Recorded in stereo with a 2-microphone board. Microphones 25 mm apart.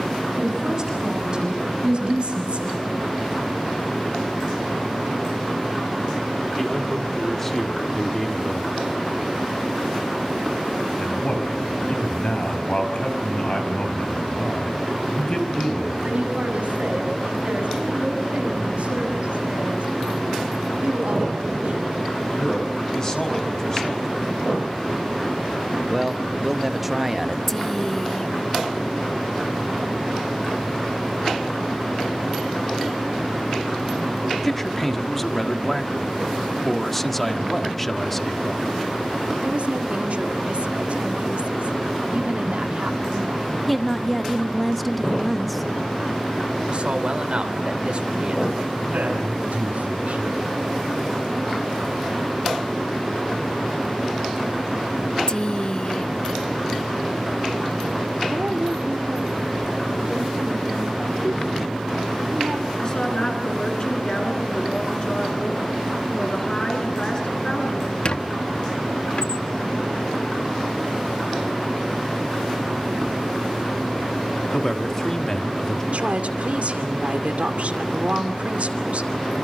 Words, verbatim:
The first fault was decency. He unhooked the receiver and gave it up. And look, even now, while Kevin and I were on the car, we didn't do it. Any part of the fail, there are two good things in service. You are. You're a solid with yourself. Well, we'll have a try at it. The picture painted was a rather black one, or since I am black, shall I say black? There was no danger of missing it in pieces, even in that house. He had not yet even glanced into the lens. I saw well enough that this would be it. However, three men of the tried to please him by the adoption of the wrong principles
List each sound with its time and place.
0.4 s a woman speaking: 25° right (ahead or behind), 7.5 m; by 2.8 s 55° right (ahead or behind), 5.5 m
6.6 s a man speaking: 10° left (ahead or behind), 2 m
11.0 s a man speaking: 40° left (ahead or behind), 5 m
16.0 s a woman speaking: 55° right (ahead or behind), 7 m
22.2 s a man speaking: 30° left (ahead or behind), 4.5 m
25.9 s a man speaking: 10° right (ahead or behind), 0.7 m
27.5 s a woman speaking: 10° left (ahead or behind), 1.3 m
34.3 s a man speaking: 10° left (ahead or behind), 1.5 m
39.4 s a woman speaking: 65° right (ahead or behind), 1.8 m
43.7 s a woman speaking: centre (ahead or behind), 1.0 m
46.7 s a man speaking: 50° right (ahead or behind), 2.5 m
48.9 s a man speaking: 65° right (ahead or behind), 6.5 m
55.3 s a woman speaking: 40° left (ahead or behind), 0.7 m
58.2 s a woman speaking: 45° right (ahead or behind), 1.8 m
62.8 s a woman speaking: 40° left (ahead or behind), 9.5 m
68.0 s a squeak: 45° left (ahead or behind), 0.8 m
74.5 s a man speaking: 20° left (ahead or behind), 1.7 m
75.9 s a woman speaking: 65° right (ahead or behind), 2.5 m